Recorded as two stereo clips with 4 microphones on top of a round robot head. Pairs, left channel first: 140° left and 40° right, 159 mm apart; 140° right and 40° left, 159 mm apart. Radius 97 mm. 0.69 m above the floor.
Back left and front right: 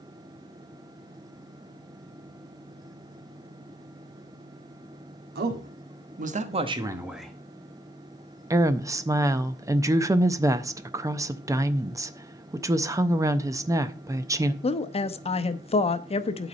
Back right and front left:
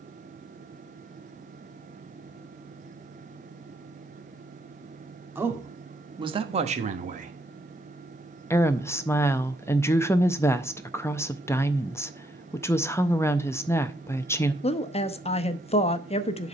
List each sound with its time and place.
5.3 s a man speaking: 40° right, 2.0 m; by 7.3 s 60° left, 1.2 m
8.5 s a woman speaking: 85° right, 0.6 m
14.6 s a woman speaking: straight behind, 0.9 m